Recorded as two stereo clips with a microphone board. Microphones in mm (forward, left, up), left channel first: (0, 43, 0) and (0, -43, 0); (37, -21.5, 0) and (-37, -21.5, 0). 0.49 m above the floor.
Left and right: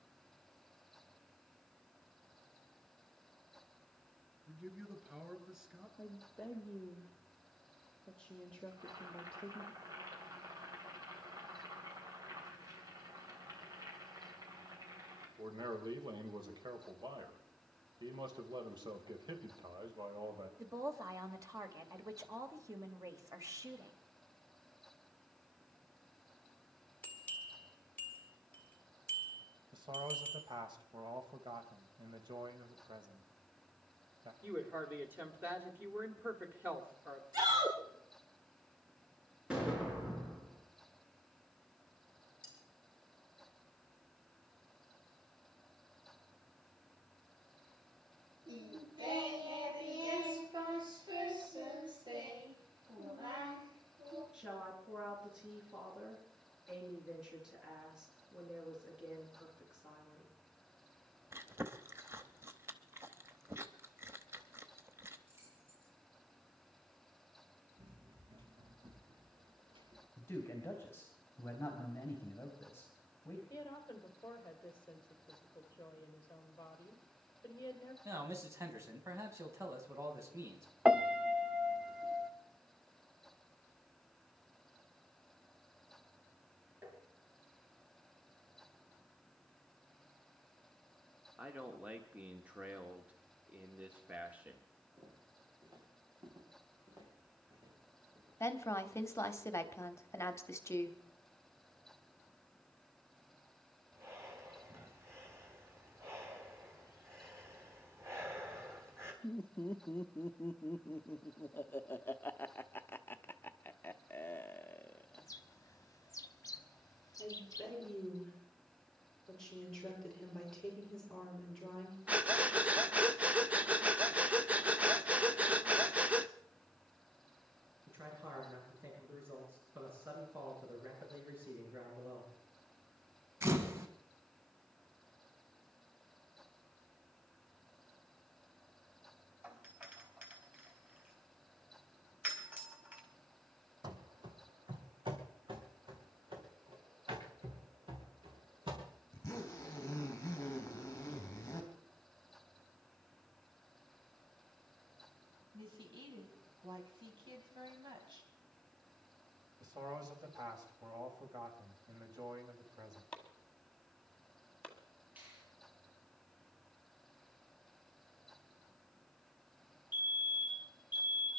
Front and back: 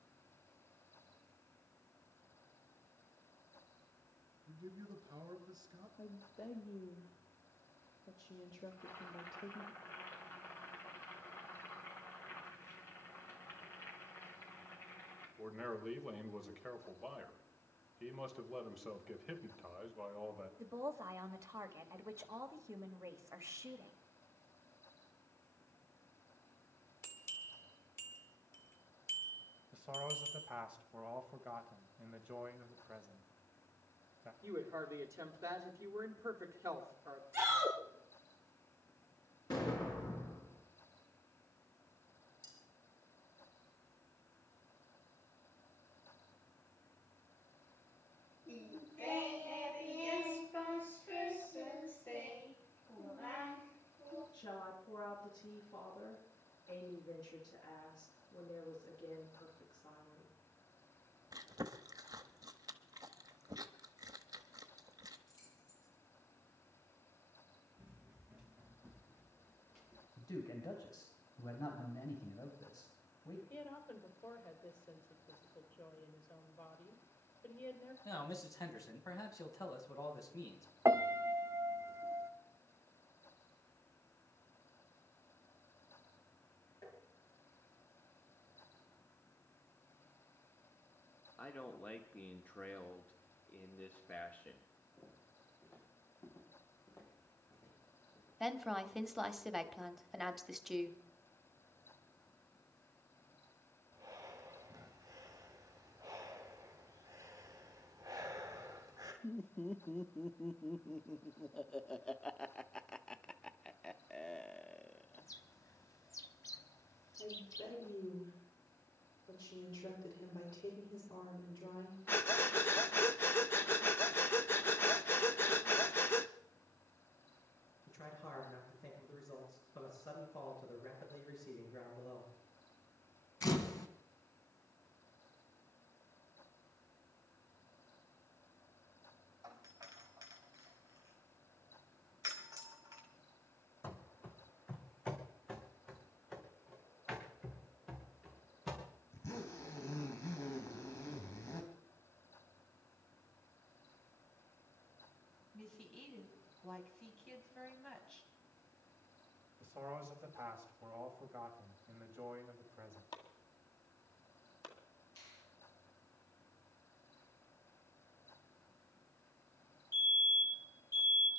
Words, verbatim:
We give you the power of the sky. I beg you that you interrupted him by taking... Ordinarily, Lane was a careful buyer. He must have let himself get hypnotized by all that... The bullseye on the target at which all the human race are shooting. The sorrows of the past were all forgotten in the joy of the present. That you would hardly attempt that if you were in perfect health, Arthur. Shall I pour out the tea, Father? Amy ventured to ask when there was again perfect silence. The Duke and Duchess, who had not known anything about this, waited. He had often before had this sense of physical joy in his own body, but he had never... Now, Missus Henderson, perhaps you'll tell us what all this means. I don't like being trailed in this fashion. Then fry thin slices of eggplant and add to the stew. I beg you. But she interrupted him by taking his arm and drawing. He tried hard not to think of the results of a sudden fall to the rapidly receding ground below. Missy Edith likes sea kids very much. The sorrows of the past were all forgotten in the joy of the present.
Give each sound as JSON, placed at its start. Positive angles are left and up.
{"t": 4.5, "sound": "a man speaking", "azimuth_deg": -170, "distance_m": 3.0}
{"t": 6.0, "sound": "a woman speaking", "azimuth_deg": 15, "distance_m": 1.6}
{"t": 8.7, "sound": "boiling", "azimuth_deg": -50, "distance_m": 2.5}
{"t": 15.4, "sound": "a man speaking", "azimuth_deg": -90, "distance_m": 2.5}
{"t": 20.6, "sound": "a woman speaking", "azimuth_deg": -135, "distance_m": 1.9}
{"t": 27.0, "sound": "a bell", "azimuth_deg": 30, "distance_m": 1.8}
{"t": 29.7, "sound": "a man speaking", "azimuth_deg": -110, "distance_m": 2.0}
{"t": 34.4, "sound": "a woman speaking", "azimuth_deg": -150, "distance_m": 1.8}
{"t": 37.3, "sound": "a shout", "azimuth_deg": -125, "distance_m": 6.0}
{"t": 39.5, "sound": "an explosion", "azimuth_deg": -10, "distance_m": 7.0}
{"t": 42.4, "sound": "cutlery clinking", "azimuth_deg": 10, "distance_m": 6.0}
{"t": 48.5, "sound": "singing", "azimuth_deg": -60, "distance_m": 3.5}
{"t": 54.3, "sound": "a woman speaking", "azimuth_deg": -10, "distance_m": 6.5}
{"t": 61.3, "sound": "chewing", "azimuth_deg": -150, "distance_m": 1.0}
{"t": 65.3, "sound": "keys jangling", "azimuth_deg": -30, "distance_m": 7.5}
{"t": 67.8, "sound": "running footsteps", "azimuth_deg": -110, "distance_m": 6.5}
{"t": 70.2, "sound": "a man speaking", "azimuth_deg": 30, "distance_m": 3.0}
{"t": 73.5, "sound": "a woman speaking", "azimuth_deg": 30, "distance_m": 1.9}
{"t": 78.0, "sound": "a man speaking", "azimuth_deg": -35, "distance_m": 3.0}
{"t": 80.8, "sound": "a piano", "azimuth_deg": -170, "distance_m": 0.8}
{"t": 86.8, "sound": "tapping", "azimuth_deg": -30, "distance_m": 4.5}
{"t": 91.4, "sound": "a man speaking", "azimuth_deg": -40, "distance_m": 1.4}
{"t": 95.0, "sound": "footsteps", "azimuth_deg": -65, "distance_m": 5.0}
{"t": 98.4, "sound": "a woman speaking", "azimuth_deg": 95, "distance_m": 1.2}
{"t": 103.9, "sound": "breathing", "azimuth_deg": -145, "distance_m": 3.0}
{"t": 109.2, "sound": "laughter", "azimuth_deg": 70, "distance_m": 0.7}
{"t": 115.2, "sound": "a bird", "azimuth_deg": 40, "distance_m": 0.8}
{"t": 117.2, "sound": "a woman speaking", "azimuth_deg": 5, "distance_m": 9.0}
{"t": 122.1, "sound": "breathing", "azimuth_deg": -30, "distance_m": 0.7}
{"t": 127.9, "sound": "a man speaking", "azimuth_deg": -30, "distance_m": 7.0}
{"t": 133.4, "sound": "a camera shutter", "azimuth_deg": -30, "distance_m": 1.5}
{"t": 139.4, "sound": "a doorbell", "azimuth_deg": -155, "distance_m": 3.5}
{"t": 143.8, "sound": "running footsteps", "azimuth_deg": -60, "distance_m": 1.6}
{"t": 149.1, "sound": "a zipper", "azimuth_deg": 35, "distance_m": 2.5}
{"t": 155.5, "sound": "a woman speaking", "azimuth_deg": -80, "distance_m": 4.0}
{"t": 159.6, "sound": "a man speaking", "azimuth_deg": -125, "distance_m": 3.0}
{"t": 163.1, "sound": "chopping", "azimuth_deg": 15, "distance_m": 1.7}
{"t": 165.2, "sound": "a finger snap", "azimuth_deg": -20, "distance_m": 8.5}
{"t": 169.9, "sound": "a fire alarm", "azimuth_deg": -25, "distance_m": 4.0}